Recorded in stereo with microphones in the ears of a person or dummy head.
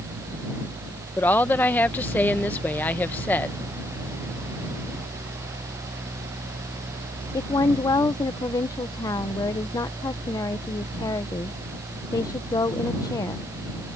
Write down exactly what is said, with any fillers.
But all that I have to say in this way I have said. If one dwells in a provincial town where it is not customary to use carriages, they should go in a chair.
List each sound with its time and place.
1.2 s a woman speaking: 10° left (ahead or behind)
7.3 s a woman speaking: 15° left (ahead or behind)